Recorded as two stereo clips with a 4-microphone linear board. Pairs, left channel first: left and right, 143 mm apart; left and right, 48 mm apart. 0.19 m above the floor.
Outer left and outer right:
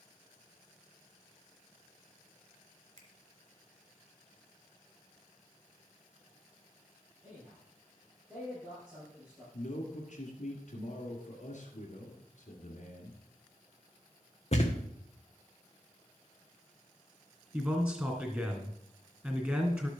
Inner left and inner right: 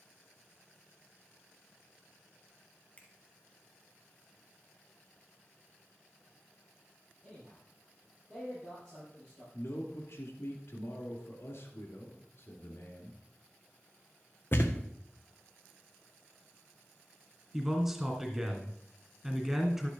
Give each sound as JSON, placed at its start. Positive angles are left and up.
{"t": 3.0, "sound": "a finger snap", "side_deg": 30, "distance_m": 1.6}
{"t": 7.2, "sound": "a man speaking", "side_deg": -10, "distance_m": 5.5}
{"t": 9.5, "sound": "a man speaking", "side_deg": 60, "distance_m": 1.9}
{"t": 14.5, "sound": "a thud", "side_deg": 45, "distance_m": 1.5}
{"t": 17.5, "sound": "a man speaking", "side_deg": -10, "distance_m": 2.5}